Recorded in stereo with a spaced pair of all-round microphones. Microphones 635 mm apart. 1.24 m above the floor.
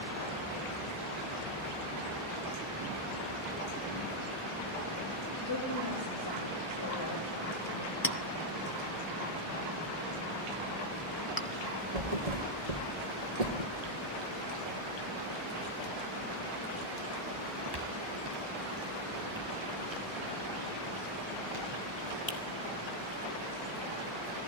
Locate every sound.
5.4 s a woman speaking: 35° left (ahead or behind), 7.5 m
8.0 s a clink: 30° left (ahead or behind), 1.3 m
11.9 s a thud: 65° right (ahead or behind), 3 m
17.3 s footsteps: 35° right (ahead or behind), 5.5 m; by 22.2 s 45° right (ahead or behind), 11 m
22.3 s a finger snap: 80° left, 2.5 m